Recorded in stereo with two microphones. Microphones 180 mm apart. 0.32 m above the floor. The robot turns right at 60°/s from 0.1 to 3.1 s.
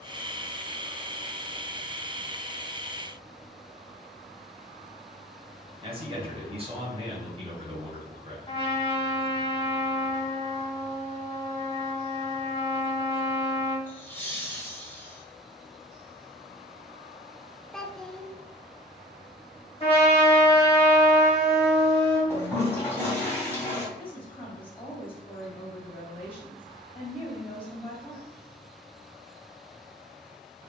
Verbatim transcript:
As he entered it, he saw a man looking over the wonderful craft. Missus Crump is always poring over the Revelations, and nearly knows them by heart.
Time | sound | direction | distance
5.8 | a man speaking | 30° right (ahead or behind) | 1.4 m
8.5 | a trumpet | 35° left (ahead or behind) | 1.8 m
13.9 | laughter | 10° left (ahead or behind) | 1.2 m
17.7 | a child speaking | 5° left (ahead or behind) | 0.5 m
19.8 | a trumpet | 35° left (ahead or behind) | 1.7 m
22.3 | a toilet flushing | 10° left (ahead or behind) | 1.7 m
24.0 | a woman speaking | 30° left (ahead or behind) | 1.9 m